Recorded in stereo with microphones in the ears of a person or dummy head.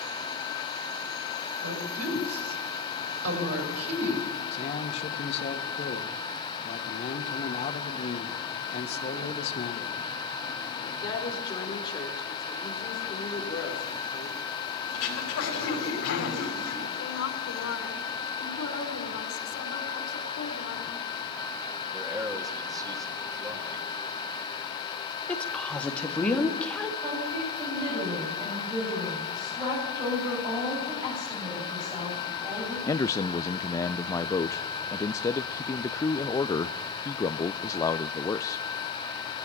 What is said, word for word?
Reduced our key. Jiang shook himself clear, like a man coming out of a dream, and slowly dismounted. That is joining church. It's the easiest thing in the world. Stay off the water. Before opening us, several cups of cold water. Their arrows in season for flying. It's positively uncanny. A familiar and withering swept over all who estimated himself. Anderson was in command of my boat, and instead of keeping the crew in order, he grumbled as loud as the worst.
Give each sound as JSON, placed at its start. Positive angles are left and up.
{"t": 1.6, "sound": "a woman speaking", "side_deg": -85, "distance_m": 7.0}
{"t": 4.5, "sound": "a man speaking", "side_deg": 35, "distance_m": 1.3}
{"t": 10.8, "sound": "a woman speaking", "side_deg": 25, "distance_m": 4.5}
{"t": 14.9, "sound": "throat clearing", "side_deg": 75, "distance_m": 5.0}
{"t": 17.0, "sound": "a woman speaking", "side_deg": 85, "distance_m": 5.0}
{"t": 21.9, "sound": "a man speaking", "side_deg": -20, "distance_m": 1.7}
{"t": 25.3, "sound": "a woman speaking", "side_deg": 10, "distance_m": 1.9}
{"t": 27.0, "sound": "a woman speaking", "side_deg": -20, "distance_m": 8.5}
{"t": 32.9, "sound": "a man speaking", "side_deg": 20, "distance_m": 0.5}